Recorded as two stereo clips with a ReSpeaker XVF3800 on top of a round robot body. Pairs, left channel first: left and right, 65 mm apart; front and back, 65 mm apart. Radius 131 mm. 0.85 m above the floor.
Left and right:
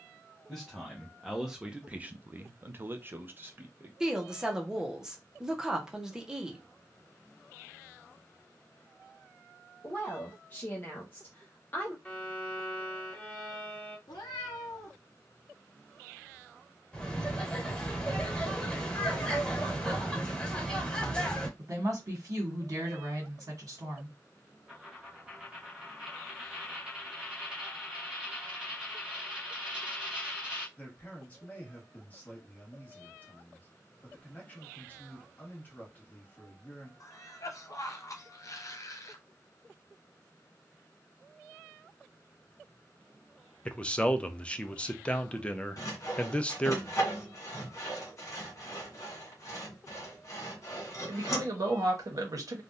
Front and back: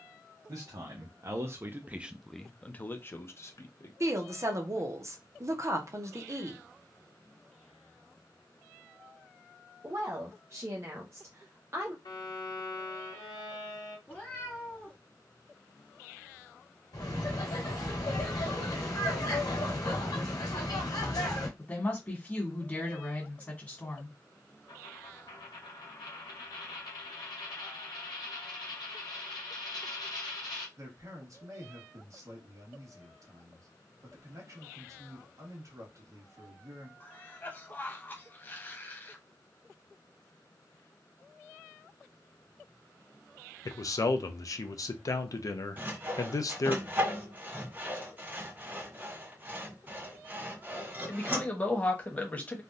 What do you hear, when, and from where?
0.5 s a man speaking: 175° left, 1.1 m; by 3.9 s 30° right, 1.1 m
4.0 s a woman speaking: 170° right, 0.9 m
9.8 s a woman speaking: 145° left, 0.9 m
12.1 s a violin: 20° left, 1.4 m
14.1 s a cat meowing: 75° left, 0.6 m
16.9 s laughter: 15° left, 1.5 m
21.6 s a woman speaking: 60° right, 1.4 m
24.7 s a dropped coin: 15° right, 0.8 m
30.8 s a man speaking: 155° left, 1.4 m
37.0 s a cough: 60° left, 1.1 m
43.6 s a man speaking: 20° left, 0.6 m
45.8 s sawing: 125° left, 1.8 m
51.1 s a woman speaking: 65° right, 1.2 m